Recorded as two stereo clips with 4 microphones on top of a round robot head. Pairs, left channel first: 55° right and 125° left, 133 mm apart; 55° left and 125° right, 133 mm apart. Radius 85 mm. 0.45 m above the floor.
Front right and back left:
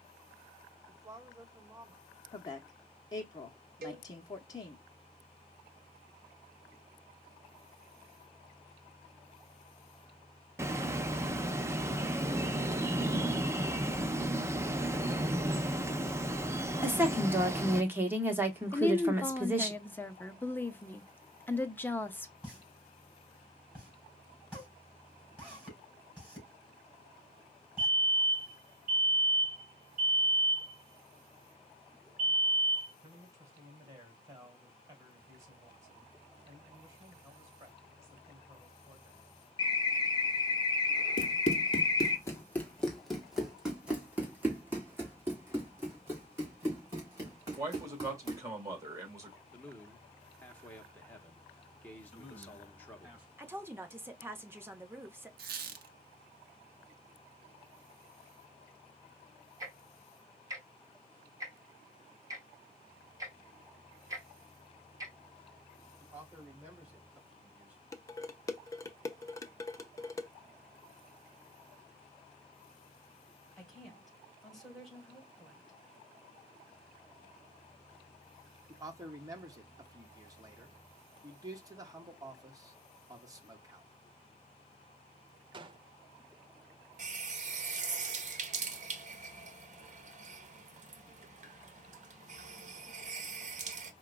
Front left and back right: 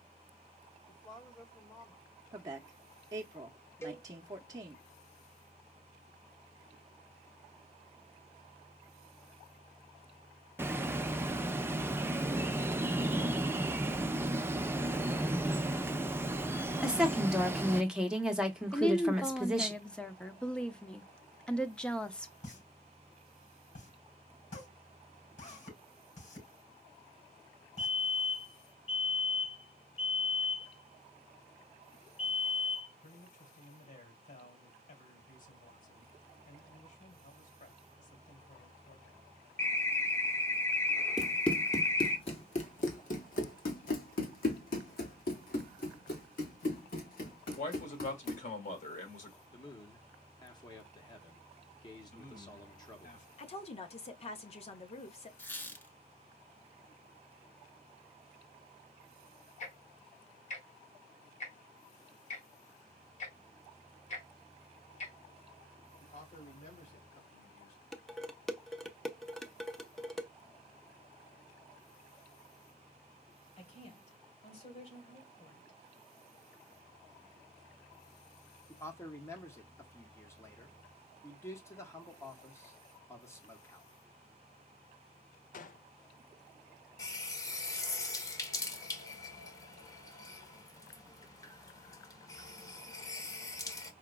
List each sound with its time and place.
0.9 s a woman speaking: 65° left, 1.6 m; by 2.1 s 100° left, 1.5 m
2.3 s a woman speaking: 90° right, 0.9 m
3.8 s a cowbell: 130° left, 0.6 m
10.6 s a bird: straight behind, 0.6 m
16.8 s a woman speaking: 165° left, 1.2 m
18.7 s a woman speaking: 15° right, 0.7 m
22.4 s a pop: 40° left, 4 m
27.8 s a fire alarm: 45° left, 3 m
33.0 s a man speaking: 55° left, 3 m
39.6 s an alarm: 10° right, 0.8 m
41.2 s running footsteps: 40° right, 0.7 m; by 48.4 s 55° left, 3.5 m
47.6 s a man speaking: 60° left, 2 m
49.5 s a man speaking: 15° left, 1.0 m
52.1 s a man speaking: 40° left, 3.5 m
53.4 s a woman speaking: 55° left, 1.1 m
55.4 s a squeak: 135° left, 0.7 m
59.6 s ticking: 60° left, 1.6 m
66.0 s a man speaking: 45° left, 2.5 m
67.9 s dishes clattering: 30° right, 0.7 m
73.6 s a woman speaking: 30° left, 2.5 m
78.7 s a man speaking: 100° left, 1.2 m
85.5 s a gunshot: 70° left, 0.5 m
87.0 s a running tap: 115° left, 1.0 m